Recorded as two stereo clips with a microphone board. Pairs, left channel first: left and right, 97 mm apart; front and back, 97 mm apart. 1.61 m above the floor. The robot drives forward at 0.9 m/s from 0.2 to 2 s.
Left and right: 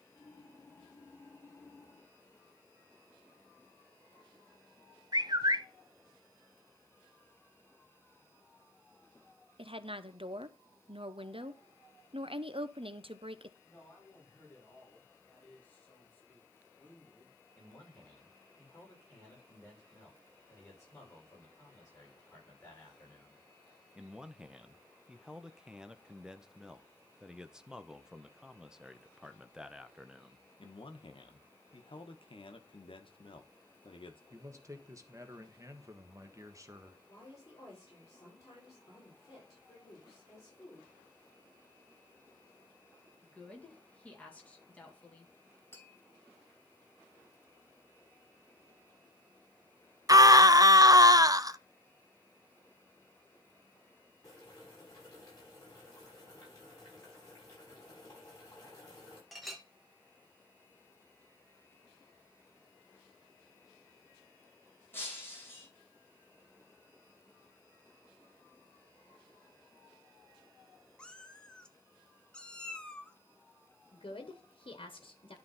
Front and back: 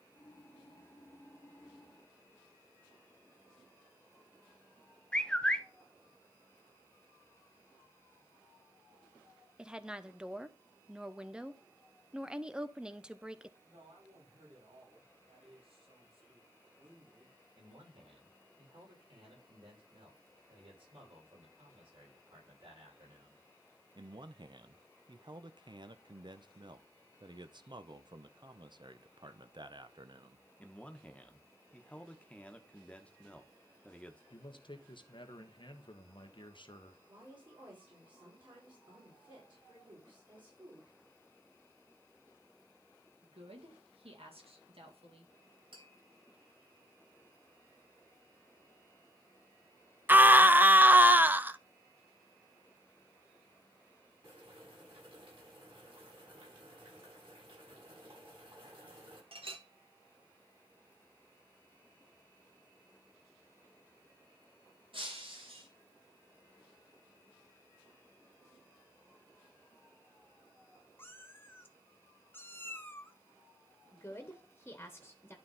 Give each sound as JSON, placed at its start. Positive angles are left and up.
{"t": 5.1, "sound": "a bird", "azimuth_deg": -75, "distance_m": 0.6}
{"t": 9.6, "sound": "a woman speaking", "azimuth_deg": -100, "distance_m": 0.7}
{"t": 13.6, "sound": "a man speaking", "azimuth_deg": 165, "distance_m": 4.5}
{"t": 17.5, "sound": "a man speaking", "azimuth_deg": 150, "distance_m": 6.0}
{"t": 23.9, "sound": "a man speaking", "azimuth_deg": -170, "distance_m": 0.7}
{"t": 30.6, "sound": "a man speaking", "azimuth_deg": 75, "distance_m": 1.1}
{"t": 34.3, "sound": "a man speaking", "azimuth_deg": -30, "distance_m": 1.3}
{"t": 37.1, "sound": "a woman speaking", "azimuth_deg": 140, "distance_m": 5.0}
{"t": 43.2, "sound": "a woman speaking", "azimuth_deg": 170, "distance_m": 2.5}
{"t": 45.7, "sound": "tapping", "azimuth_deg": 155, "distance_m": 3.0}
{"t": 50.1, "sound": "a scream", "azimuth_deg": -115, "distance_m": 0.5}
{"t": 54.2, "sound": "boiling", "azimuth_deg": 145, "distance_m": 6.5}
{"t": 59.3, "sound": "a clink", "azimuth_deg": 180, "distance_m": 1.4}
{"t": 64.9, "sound": "breaking glass", "azimuth_deg": 160, "distance_m": 3.5}
{"t": 71.0, "sound": "a cat meowing", "azimuth_deg": 25, "distance_m": 0.9}
{"t": 73.9, "sound": "a woman speaking", "azimuth_deg": 70, "distance_m": 1.2}